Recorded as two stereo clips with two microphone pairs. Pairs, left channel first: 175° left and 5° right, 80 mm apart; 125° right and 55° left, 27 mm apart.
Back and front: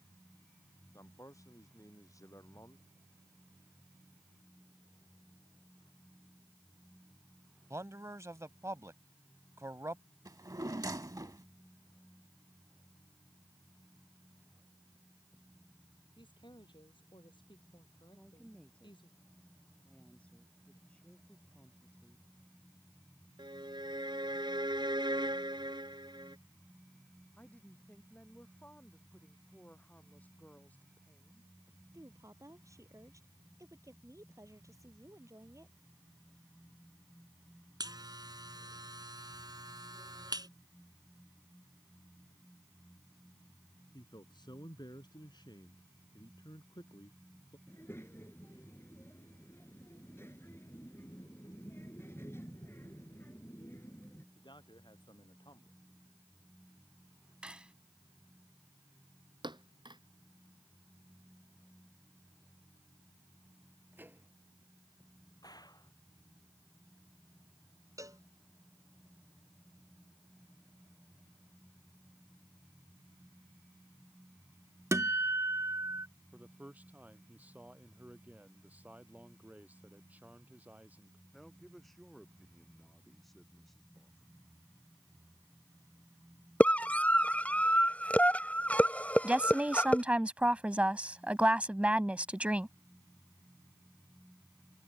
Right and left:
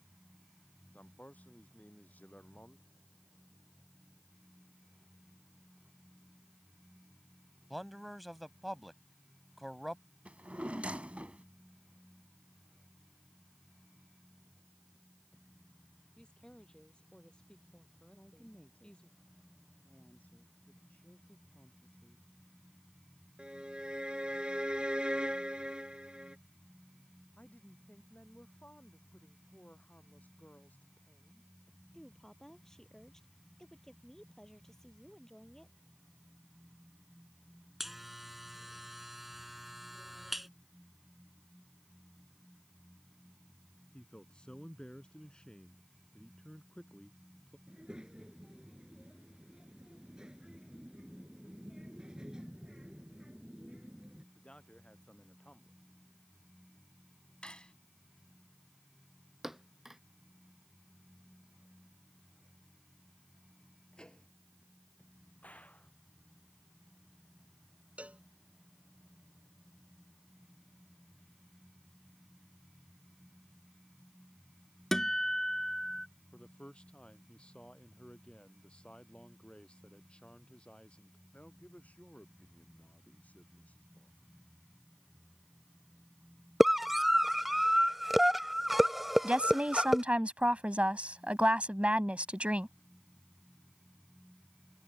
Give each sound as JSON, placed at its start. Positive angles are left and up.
{"t": 0.9, "sound": "a man speaking", "azimuth_deg": -140}
{"t": 7.7, "sound": "a man speaking", "azimuth_deg": -35}
{"t": 10.2, "sound": "a drawer", "azimuth_deg": 25}
{"t": 16.2, "sound": "a woman speaking", "azimuth_deg": 175}
{"t": 18.1, "sound": "a woman speaking", "azimuth_deg": -110}
{"t": 23.4, "sound": "a violin", "azimuth_deg": 0}
{"t": 27.4, "sound": "a woman speaking", "azimuth_deg": -115}
{"t": 31.9, "sound": "a woman speaking", "azimuth_deg": -55}
{"t": 37.8, "sound": "a buzzer", "azimuth_deg": -30}
{"t": 43.9, "sound": "a man speaking", "azimuth_deg": 180}
{"t": 47.7, "sound": "a child speaking", "azimuth_deg": 115}
{"t": 54.4, "sound": "a man speaking", "azimuth_deg": -175}
{"t": 57.4, "sound": "cutlery clinking", "azimuth_deg": -80}
{"t": 59.4, "sound": "a thud", "azimuth_deg": -25}
{"t": 63.9, "sound": "a microwave", "azimuth_deg": -70}
{"t": 65.4, "sound": "a gunshot", "azimuth_deg": -150}
{"t": 68.0, "sound": "a cowbell", "azimuth_deg": 30}
{"t": 74.9, "sound": "a guitar", "azimuth_deg": -55}
{"t": 76.3, "sound": "a man speaking", "azimuth_deg": -75}
{"t": 81.3, "sound": "a man speaking", "azimuth_deg": -100}
{"t": 86.6, "sound": "a scream", "azimuth_deg": 130}
{"t": 89.2, "sound": "a woman speaking", "azimuth_deg": 60}